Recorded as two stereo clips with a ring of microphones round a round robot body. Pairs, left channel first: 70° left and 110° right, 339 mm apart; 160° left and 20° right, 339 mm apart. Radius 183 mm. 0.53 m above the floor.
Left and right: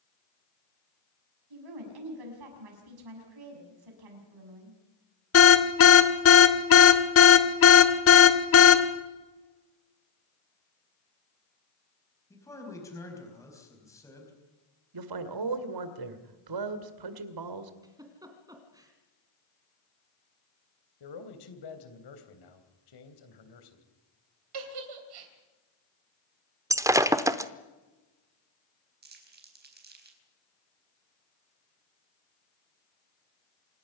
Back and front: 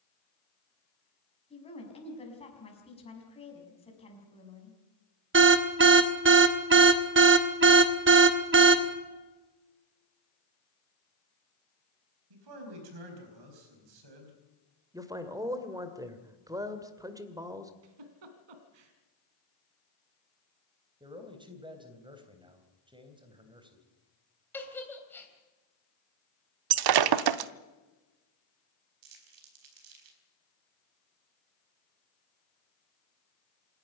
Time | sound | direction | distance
1.5 | a woman speaking | 130° right | 6 m
5.3 | an alarm | 25° left | 1.8 m
12.3 | a man speaking | 15° right | 4.5 m
14.9 | a man speaking | 100° right | 2 m
17.8 | a giggle | 30° right | 2.5 m
21.0 | a man speaking | 55° left | 3.5 m
24.5 | a giggle | 120° right | 3 m
26.7 | breaking glass | 30° right | 0.9 m
29.0 | crumpling | 50° right | 4 m